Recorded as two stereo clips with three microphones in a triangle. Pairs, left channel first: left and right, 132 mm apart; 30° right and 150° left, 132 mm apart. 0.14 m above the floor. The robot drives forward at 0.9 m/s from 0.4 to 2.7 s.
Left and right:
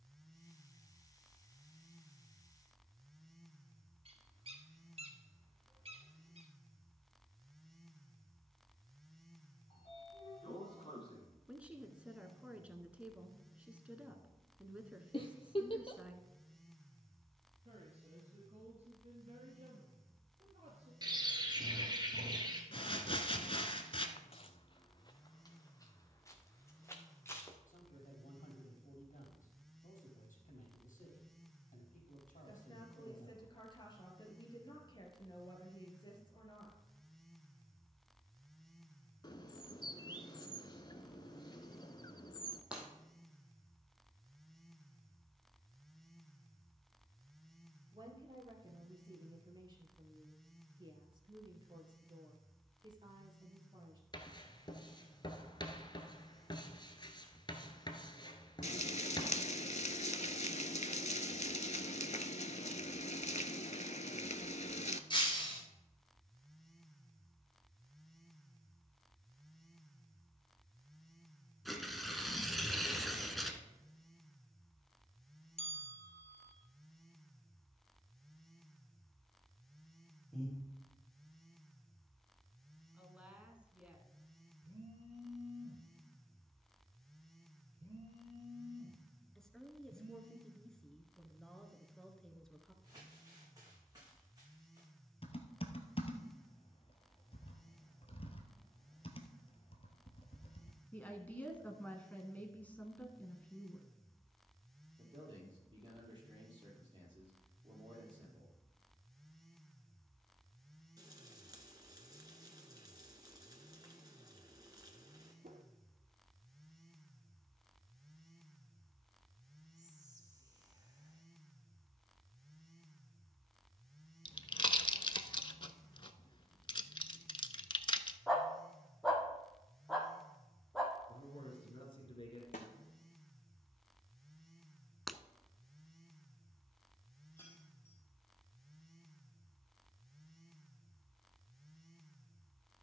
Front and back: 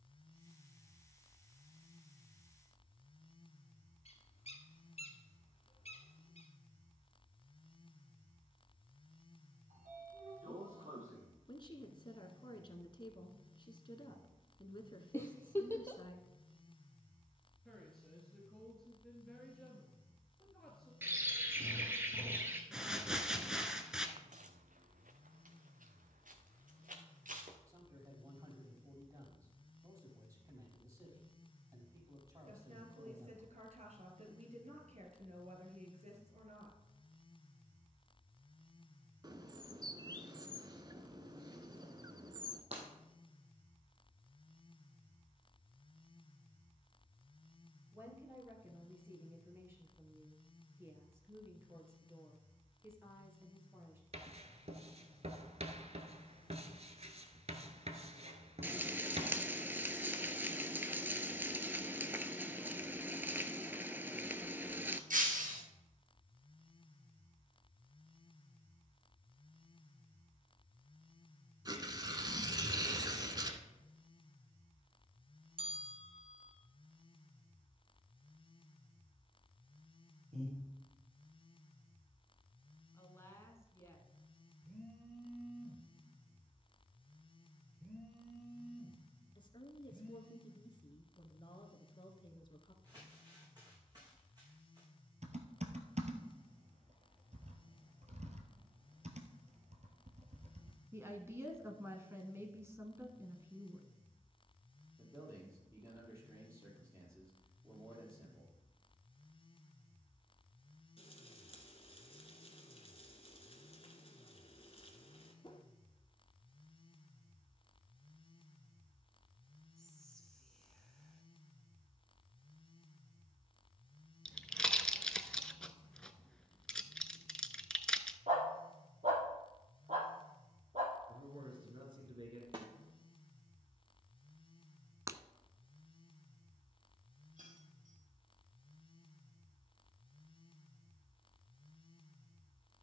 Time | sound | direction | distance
4.0 | a bird | 55° right | 1.7 m
9.7 | a sliding door | 140° left | 3.5 m
11.5 | a woman speaking | 15° right | 1.3 m
15.1 | a giggle | 40° left | 1.2 m
17.6 | a woman speaking | 115° right | 2.5 m
21.0 | a bird | 140° right | 1.4 m
22.7 | crumpling | 65° left | 1.0 m
24.2 | footsteps | 125° left | 0.6 m
27.7 | a man speaking | 90° left | 4.5 m
32.5 | a woman speaking | 140° left | 2.5 m
39.2 | a bird | 120° left | 0.7 m
42.7 | breaking glass | 175° right | 3 m
47.9 | a woman speaking | 140° right | 2 m
54.1 | writing | 135° left | 1.0 m
58.6 | frying | 75° left | 0.6 m
65.1 | breaking glass | 145° left | 3 m
71.7 | tearing paper | straight behind | 1.1 m
75.6 | a bell | 110° left | 1.2 m
80.3 | breathing | 175° left | 4 m
82.9 | a woman speaking | 25° right | 1.6 m
84.6 | a phone buzzing | 120° right | 3 m
89.3 | a woman speaking | 5° left | 1.5 m
92.8 | crumpling | 150° right | 4.5 m
95.2 | typing on a keyboard | 130° left | 1.2 m
100.9 | a woman speaking | 140° left | 1.1 m
105.0 | a man speaking | 140° right | 4.5 m
111.0 | frying | 40° right | 1.4 m
115.4 | a whoosh | 90° right | 1.5 m
119.8 | whispering | 115° right | 1.2 m
124.2 | a pop | 50° left | 0.5 m
128.3 | a dog barking | straight behind | 2 m
131.1 | a man speaking | 115° left | 2.5 m
132.5 | a snare drum | 95° left | 1.6 m
135.1 | breaking glass | straight behind | 0.5 m
137.4 | keys jangling | 160° left | 3.5 m